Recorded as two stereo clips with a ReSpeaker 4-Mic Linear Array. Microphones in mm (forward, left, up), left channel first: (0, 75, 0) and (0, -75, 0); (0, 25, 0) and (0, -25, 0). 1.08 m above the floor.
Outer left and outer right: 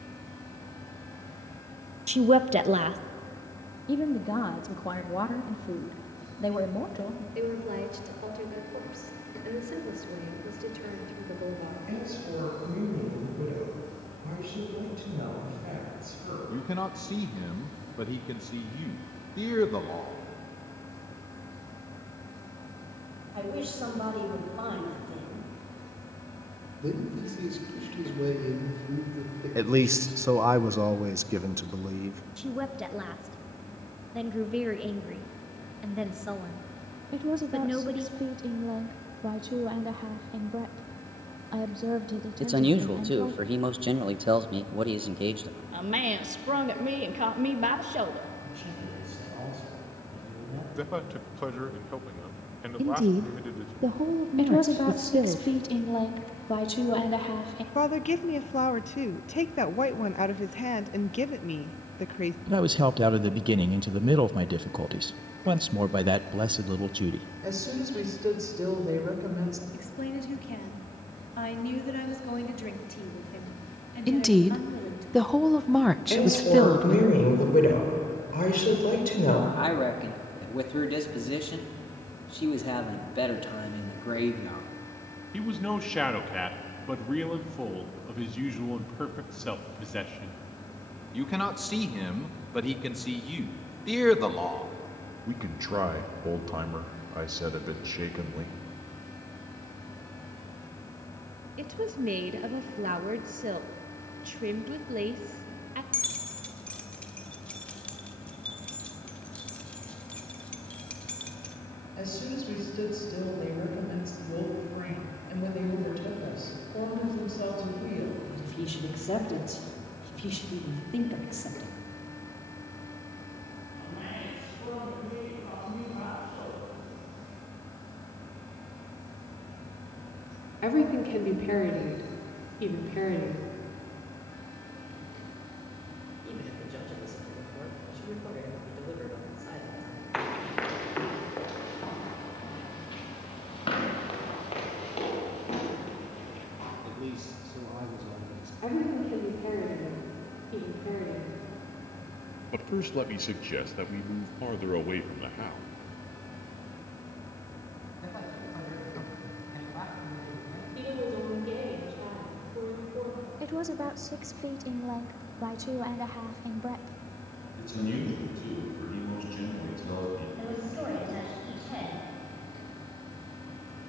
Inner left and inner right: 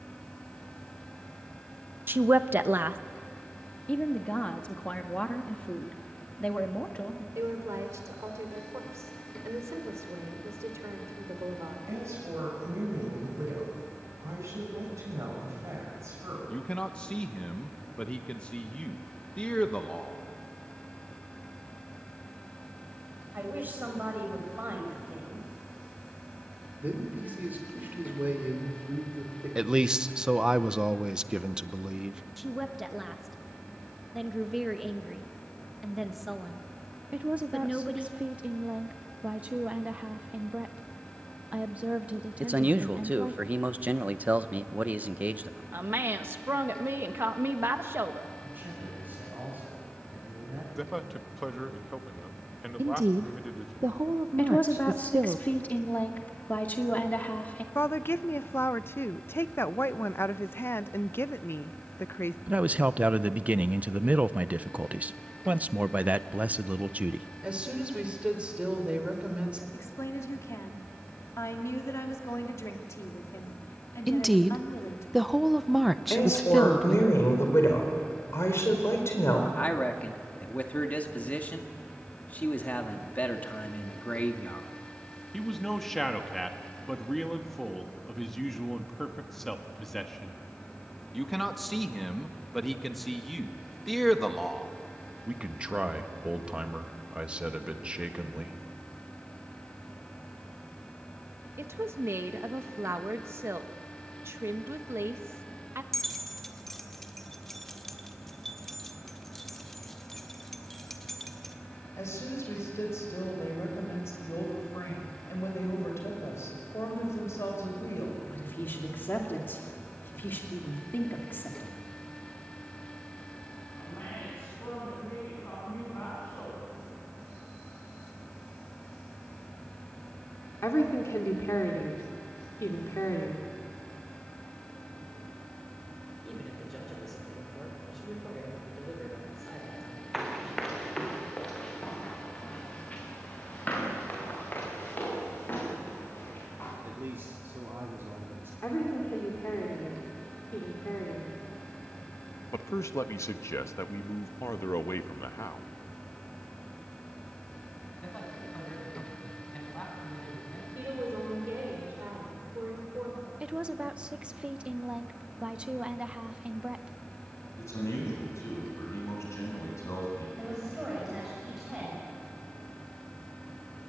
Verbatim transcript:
She wept at last. Even the gods required water and food. They were immortal. They were obliged to alter their course, and the simplest way was to turn to the boulevard. As for Emmanuel the widow, I should like to know if that's her. You cannot see him, but he can see you. Fear the law. I wish somebody would find him. Maybe this is Krishna's way in through the... At least, so I was always given to believe. She wept at last, then grew very angry, and then sullen. It was about nobody... six feet in length by two and a half in breadth. I observed it. It's unusual, too, for he most generally tells me what he is engaged in. A man sprung at me and caught me by the shoulder. Zephyr took pleasure in helping them, and at last permitted it. The whole of it was about six feet in length by two and a half. Father, give me a flower too. Take that white one out of his hand and give it me. The crazy. But I was helped out of the beginning into the middle of my difficulties, once more by that blessed little Judy. As soon as we stood still, they recommenced. Explain as you can. I knew that I was going to drink tea with him. Indeed, the whole of March was filled with. The widow, I should like to know. I reckon that with her disposition, she was having a better time in the graveyard. He was no shadow cat, but real and full of his usual and perfect self-possession. You cannot see him, but he can see you. Fear the law. We can try, old-timer, I said a bit shakenly. It was made of a flowered silk, trimmed with lace. At as soon as we stood still, they recommenced the old refrain, and when they overtook us, formed of themselves a wheel. If he should accept it, if he should even think of accepting. A man sprung at me and caught me by the shoulder. Everything can be parodied, even parody. Even if the judge of the Supreme Court should report it to be delivered on the side that time. At least, so I was always. Everything can be parodied, even parody. But first let me suggest that we move farther away from the house. It was about six feet in length by two and a half in breadth. It's unusual, too, for he most generally tells me. There was a story attached to each head.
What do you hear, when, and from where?
2.1 s a woman speaking: 50° right (ahead or behind), 0.9 m
3.9 s a woman speaking: 25° left (ahead or behind), 1.7 m
7.3 s a woman speaking: 85° right, 3.5 m
11.9 s a woman speaking: 85° right, 6.5 m
16.5 s a man speaking: 25° left (ahead or behind), 1.1 m
23.3 s a woman speaking: 40° right (ahead or behind), 5 m
26.8 s a man speaking: 40° right (ahead or behind), 3.5 m
29.6 s a man speaking: 20° right (ahead or behind), 0.7 m
32.4 s a woman speaking: 5° right (ahead or behind), 1.0 m
37.1 s a woman speaking: 30° right (ahead or behind), 0.7 m
42.4 s a man speaking: 35° right (ahead or behind), 0.8 m
45.7 s a woman speaking: 55° right (ahead or behind), 1.4 m
48.4 s a man speaking: 40° right (ahead or behind), 8 m
50.8 s a man speaking: centre (ahead or behind), 1.4 m
52.8 s a woman speaking: 60° right (ahead or behind), 0.7 m
54.4 s a woman speaking: 35° left (ahead or behind), 1.9 m
57.8 s a woman speaking: 50° left (ahead or behind), 0.6 m
62.5 s a man speaking: 30° right (ahead or behind), 0.6 m
67.4 s a woman speaking: 20° right (ahead or behind), 3.5 m
69.7 s a woman speaking: 80° left, 2 m
74.1 s a woman speaking: centre (ahead or behind), 0.8 m
76.1 s a woman speaking: 70° left (ahead or behind), 4.5 m
79.5 s a man speaking: 35° left (ahead or behind), 2 m
85.3 s a man speaking: 5° left (ahead or behind), 1.4 m
91.1 s a man speaking: centre (ahead or behind), 1.6 m
95.3 s a man speaking: 25° right (ahead or behind), 1.7 m
101.6 s a woman speaking: 60° right (ahead or behind), 1.4 m
105.9 s keys jangling: 10° left (ahead or behind), 1.7 m
112.0 s a woman speaking: 75° left (ahead or behind), 6 m
118.3 s a woman speaking: 45° left (ahead or behind), 2.5 m
123.7 s a woman speaking: 45° left (ahead or behind), 9 m
130.6 s a woman speaking: 75° left (ahead or behind), 2.5 m
136.2 s a man speaking: 5° left (ahead or behind), 4.5 m
140.1 s running footsteps: centre (ahead or behind), 4 m; by 146.7 s 50° left (ahead or behind), 10 m
146.8 s a man speaking: 50° right (ahead or behind), 2.5 m
148.6 s a woman speaking: 45° left (ahead or behind), 3.5 m
152.5 s a man speaking: 75° left (ahead or behind), 0.9 m
158.0 s a man speaking: 20° left (ahead or behind), 7.5 m
160.8 s a woman speaking: 45° right (ahead or behind), 4 m
163.4 s a woman speaking: 20° right (ahead or behind), 1.1 m
167.6 s a man speaking: 80° left, 7.5 m
170.4 s a woman speaking: 5° right (ahead or behind), 6.5 m